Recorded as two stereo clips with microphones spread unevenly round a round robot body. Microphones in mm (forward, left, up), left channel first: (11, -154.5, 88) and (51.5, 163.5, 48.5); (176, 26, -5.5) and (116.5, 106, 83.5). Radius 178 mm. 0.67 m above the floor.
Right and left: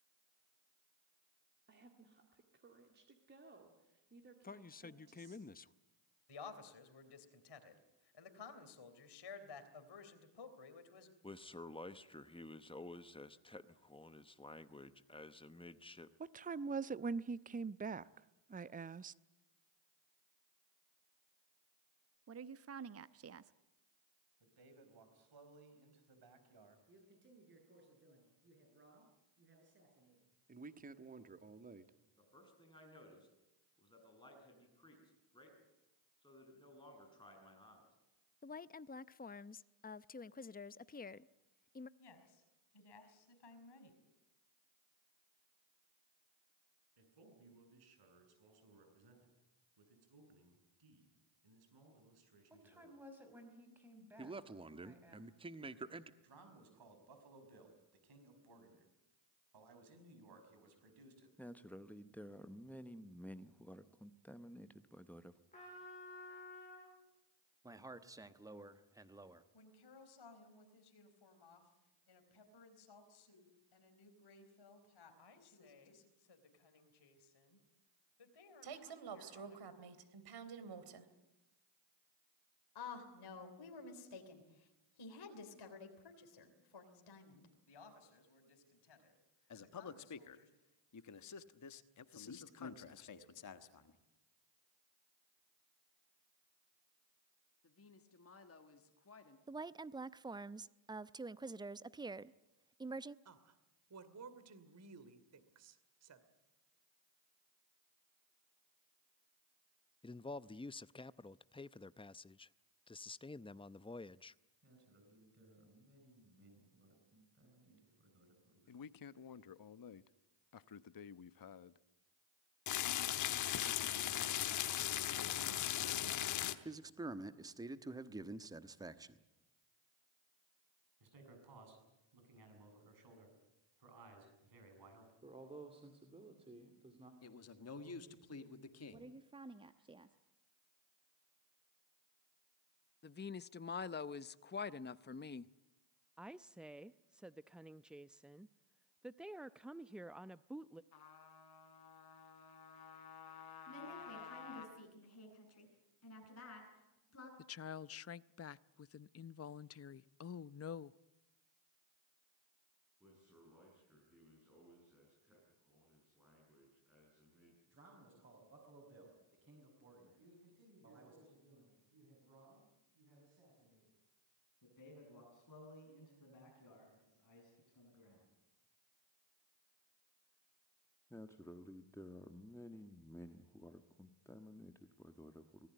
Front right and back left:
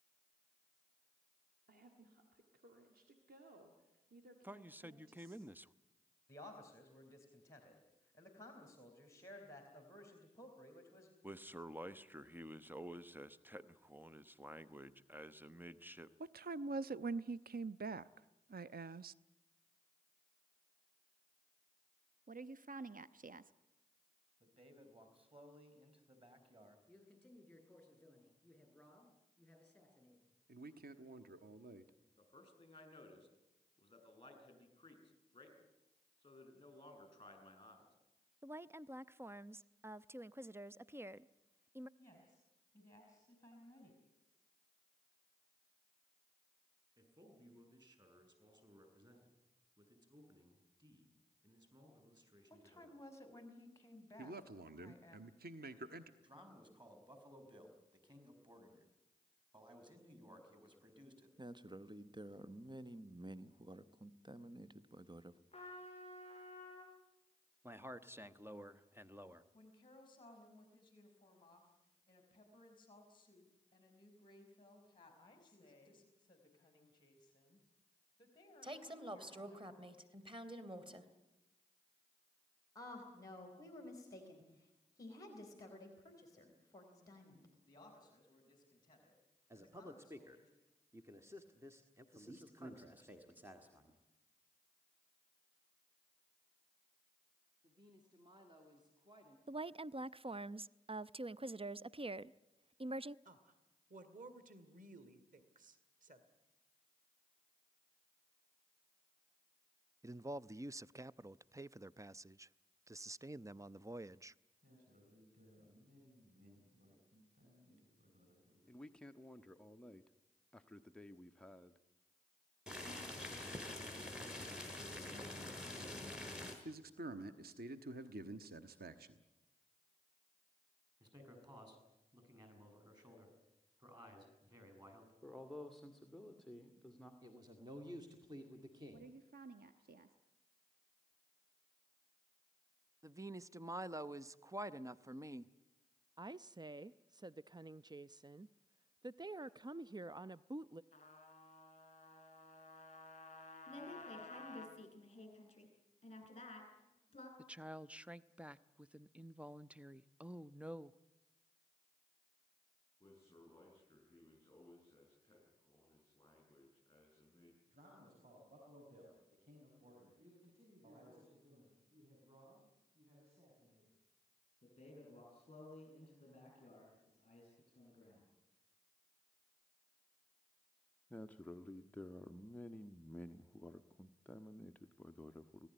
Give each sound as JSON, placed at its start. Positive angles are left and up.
{"t": 1.7, "sound": "a woman speaking", "azimuth_deg": 135, "distance_m": 2.0}
{"t": 4.4, "sound": "a man speaking", "azimuth_deg": -40, "distance_m": 0.8}
{"t": 6.3, "sound": "a man speaking", "azimuth_deg": -110, "distance_m": 3.0}
{"t": 11.2, "sound": "a man speaking", "azimuth_deg": -25, "distance_m": 1.1}
{"t": 16.2, "sound": "a woman speaking", "azimuth_deg": 125, "distance_m": 0.6}
{"t": 22.3, "sound": "a woman speaking", "azimuth_deg": 90, "distance_m": 0.8}
{"t": 24.4, "sound": "a man speaking", "azimuth_deg": 80, "distance_m": 5.0}
{"t": 26.9, "sound": "a man speaking", "azimuth_deg": 25, "distance_m": 8.5}
{"t": 30.5, "sound": "a man speaking", "azimuth_deg": 140, "distance_m": 1.3}
{"t": 32.2, "sound": "a man speaking", "azimuth_deg": -20, "distance_m": 6.5}
{"t": 38.4, "sound": "a woman speaking", "azimuth_deg": -45, "distance_m": 0.6}
{"t": 42.0, "sound": "a woman speaking", "azimuth_deg": -115, "distance_m": 5.0}
{"t": 47.0, "sound": "a man speaking", "azimuth_deg": 75, "distance_m": 7.5}
{"t": 52.5, "sound": "a woman speaking", "azimuth_deg": 0, "distance_m": 5.5}
{"t": 54.2, "sound": "a man speaking", "azimuth_deg": 155, "distance_m": 1.1}
{"t": 56.2, "sound": "a man speaking", "azimuth_deg": 75, "distance_m": 6.0}
{"t": 61.4, "sound": "a man speaking", "azimuth_deg": 0, "distance_m": 1.1}
{"t": 65.5, "sound": "a trumpet", "azimuth_deg": -30, "distance_m": 9.5}
{"t": 67.6, "sound": "a man speaking", "azimuth_deg": 15, "distance_m": 1.5}
{"t": 69.5, "sound": "a woman speaking", "azimuth_deg": -85, "distance_m": 4.5}
{"t": 75.2, "sound": "a woman speaking", "azimuth_deg": -90, "distance_m": 3.5}
{"t": 78.6, "sound": "a woman speaking", "azimuth_deg": 75, "distance_m": 3.0}
{"t": 82.8, "sound": "a woman speaking", "azimuth_deg": -95, "distance_m": 4.0}
{"t": 87.7, "sound": "a man speaking", "azimuth_deg": -95, "distance_m": 5.5}
{"t": 89.5, "sound": "a man speaking", "azimuth_deg": -135, "distance_m": 1.1}
{"t": 92.2, "sound": "a man speaking", "azimuth_deg": -125, "distance_m": 1.7}
{"t": 97.6, "sound": "a woman speaking", "azimuth_deg": -145, "distance_m": 1.8}
{"t": 99.5, "sound": "a woman speaking", "azimuth_deg": 30, "distance_m": 0.6}
{"t": 103.2, "sound": "a woman speaking", "azimuth_deg": 125, "distance_m": 2.5}
{"t": 110.0, "sound": "a man speaking", "azimuth_deg": -25, "distance_m": 0.5}
{"t": 114.6, "sound": "a man speaking", "azimuth_deg": 140, "distance_m": 8.5}
{"t": 118.7, "sound": "a man speaking", "azimuth_deg": -85, "distance_m": 0.9}
{"t": 122.7, "sound": "boiling", "azimuth_deg": -140, "distance_m": 1.2}
{"t": 126.7, "sound": "a man speaking", "azimuth_deg": 155, "distance_m": 1.1}
{"t": 131.0, "sound": "a man speaking", "azimuth_deg": 70, "distance_m": 8.0}
{"t": 135.2, "sound": "a man speaking", "azimuth_deg": 15, "distance_m": 2.5}
{"t": 137.2, "sound": "a man speaking", "azimuth_deg": -140, "distance_m": 1.9}
{"t": 138.9, "sound": "a woman speaking", "azimuth_deg": 150, "distance_m": 0.7}
{"t": 143.0, "sound": "a woman speaking", "azimuth_deg": -70, "distance_m": 0.6}
{"t": 146.2, "sound": "a woman speaking", "azimuth_deg": 10, "distance_m": 0.5}
{"t": 150.9, "sound": "a trumpet", "azimuth_deg": -75, "distance_m": 3.0}
{"t": 153.7, "sound": "a woman speaking", "azimuth_deg": -50, "distance_m": 8.5}
{"t": 157.4, "sound": "a woman speaking", "azimuth_deg": -70, "distance_m": 0.5}
{"t": 163.0, "sound": "a man speaking", "azimuth_deg": -5, "distance_m": 9.0}
{"t": 167.7, "sound": "a man speaking", "azimuth_deg": 140, "distance_m": 5.5}
{"t": 170.2, "sound": "a man speaking", "azimuth_deg": 90, "distance_m": 7.5}
{"t": 174.6, "sound": "a man speaking", "azimuth_deg": -60, "distance_m": 6.0}
{"t": 181.1, "sound": "a man speaking", "azimuth_deg": -10, "distance_m": 1.2}